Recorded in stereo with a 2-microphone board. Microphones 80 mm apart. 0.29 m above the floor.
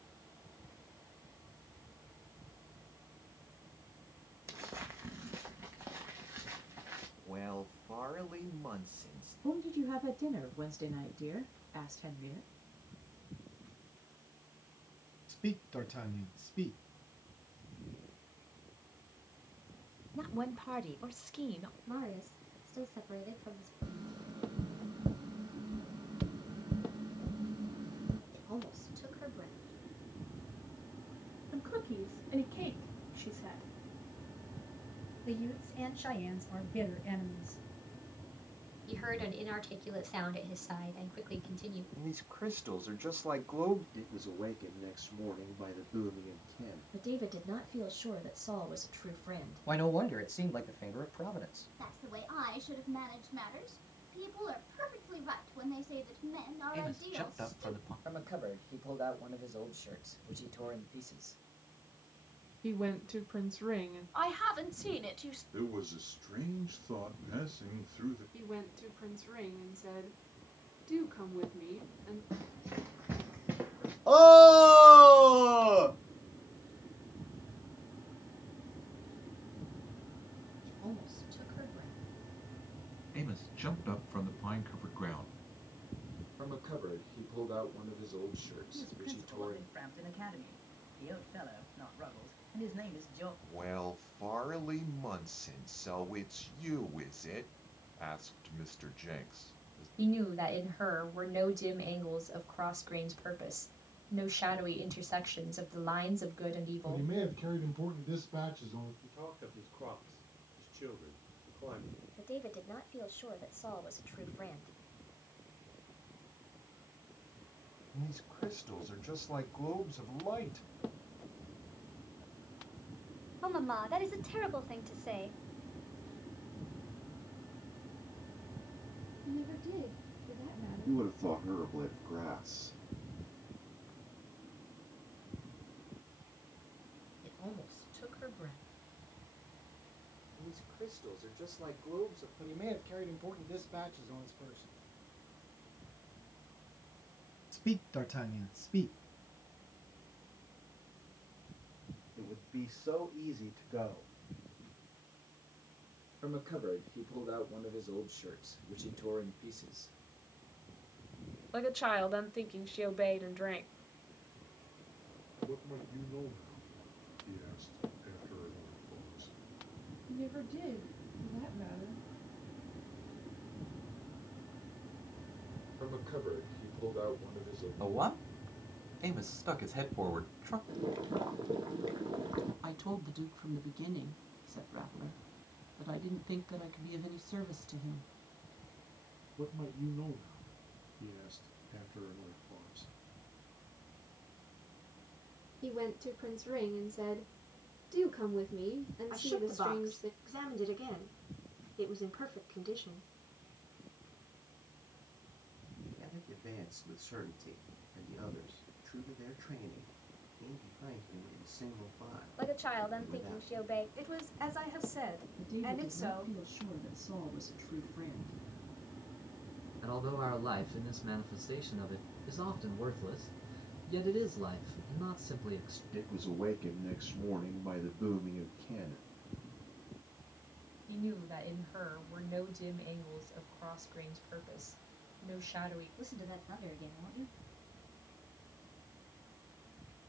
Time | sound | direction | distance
4.5 | footsteps | 35° right (ahead or behind) | 0.9 m
7.2 | a man speaking | 20° right (ahead or behind) | 1.0 m
9.4 | a woman speaking | 45° right (ahead or behind) | 2.5 m
15.3 | a man speaking | 20° left (ahead or behind) | 1.7 m
20.1 | a woman speaking | 5° right (ahead or behind) | 0.9 m
21.9 | a woman speaking | 40° right (ahead or behind) | 3 m
23.8 | tapping | 80° right | 1.0 m
28.3 | a woman speaking | 45° right (ahead or behind) | 3 m
31.5 | a woman speaking | 35° right (ahead or behind) | 3.5 m
35.2 | a woman speaking | 25° left (ahead or behind) | 2 m
38.9 | a woman speaking | 5° right (ahead or behind) | 2.5 m
42.0 | a man speaking | 30° right (ahead or behind) | 1.0 m
43.9 | a man speaking | 55° right (ahead or behind) | 3 m
46.9 | a woman speaking | 55° right (ahead or behind) | 4 m
49.7 | a man speaking | 35° left (ahead or behind) | 1.2 m
51.8 | a woman speaking | 55° right (ahead or behind) | 2.5 m
56.7 | a man speaking | 5° right (ahead or behind) | 1.8 m
58.0 | a man speaking | 40° right (ahead or behind) | 1.8 m
62.6 | a woman speaking | 15° right (ahead or behind) | 1.1 m
64.1 | a woman speaking | 5° right (ahead or behind) | 1.4 m
65.5 | a man speaking | 60° right (ahead or behind) | 3 m
68.3 | a woman speaking | 10° right (ahead or behind) | 2.5 m
72.3 | running footsteps | 35° right (ahead or behind) | 3 m
74.1 | a shout | 10° right (ahead or behind) | 1.1 m
80.6 | a woman speaking | 70° right (ahead or behind) | 4 m
83.1 | a man speaking | 20° left (ahead or behind) | 2.5 m
86.4 | a man speaking | 65° right (ahead or behind) | 3 m
88.7 | a man speaking | 30° right (ahead or behind) | 1.9 m
93.4 | a man speaking | 5° left (ahead or behind) | 0.9 m
100.0 | a woman speaking | 45° right (ahead or behind) | 2.0 m
106.9 | a man speaking | 55° right (ahead or behind) | 2 m
109.0 | a man speaking | 45° right (ahead or behind) | 4 m
112.2 | a woman speaking | 30° left (ahead or behind) | 1.0 m
117.9 | a man speaking | 25° left (ahead or behind) | 1.1 m
123.4 | a woman speaking | 10° right (ahead or behind) | 1.3 m
129.2 | a woman speaking | 55° right (ahead or behind) | 3.5 m
130.8 | a man speaking | 50° right (ahead or behind) | 4 m
137.2 | a woman speaking | 20° left (ahead or behind) | 1.5 m
140.4 | a man speaking | 60° right (ahead or behind) | 4 m
142.4 | a man speaking | 40° right (ahead or behind) | 1.2 m
147.5 | a man speaking | 30° left (ahead or behind) | 1.4 m
152.2 | a man speaking | 45° right (ahead or behind) | 4.5 m
156.2 | a man speaking | 50° right (ahead or behind) | 3 m
161.5 | a woman speaking | centre (ahead or behind) | 1.0 m
165.5 | a man speaking | 55° right (ahead or behind) | 4 m
170.1 | a woman speaking | 20° right (ahead or behind) | 2 m
175.8 | a man speaking | 65° right (ahead or behind) | 4 m
177.8 | a man speaking | 45° right (ahead or behind) | 1.4 m
180.7 | boiling | 80° right | 1.0 m
182.6 | a woman speaking | 60° right (ahead or behind) | 1.9 m
189.4 | a man speaking | 65° right (ahead or behind) | 3 m
195.6 | a woman speaking | 65° right (ahead or behind) | 3.5 m
199.1 | a woman speaking | 70° right (ahead or behind) | 4 m
206.0 | a man speaking | 55° right (ahead or behind) | 3.5 m
212.4 | a woman speaking | 30° left (ahead or behind) | 1.0 m
214.0 | a woman speaking | 40° right (ahead or behind) | 1.4 m
215.4 | a woman speaking | 45° right (ahead or behind) | 5 m
219.8 | a man speaking | 70° right (ahead or behind) | 4 m
225.9 | a man speaking | 35° right (ahead or behind) | 2.5 m
230.9 | a woman speaking | 50° right (ahead or behind) | 2 m
236.0 | a woman speaking | 55° right (ahead or behind) | 3.5 m